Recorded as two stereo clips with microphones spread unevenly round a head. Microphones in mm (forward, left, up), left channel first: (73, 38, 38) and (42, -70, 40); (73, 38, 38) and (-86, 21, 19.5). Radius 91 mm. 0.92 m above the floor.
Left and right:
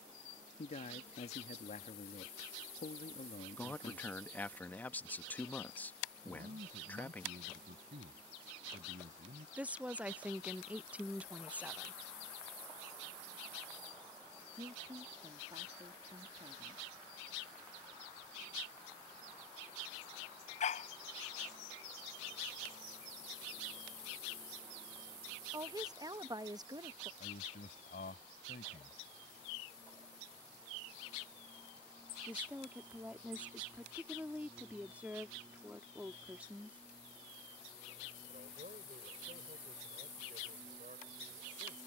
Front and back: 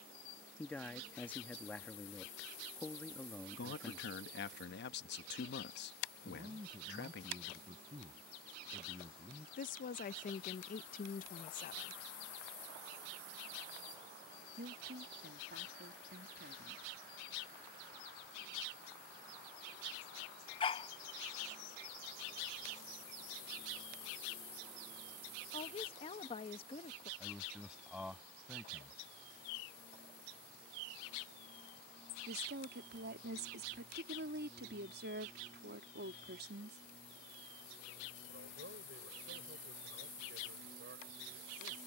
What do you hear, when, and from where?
0.6 s a man speaking: 90° left
3.6 s a man speaking: straight ahead
6.2 s a man speaking: 110° right
9.6 s a woman speaking: 30° right
14.6 s a woman speaking: 165° right
20.6 s a dog barking: 60° left
25.5 s a woman speaking: 55° right
27.2 s a man speaking: 100° left
32.3 s a woman speaking: 175° left
38.3 s a man speaking: 145° right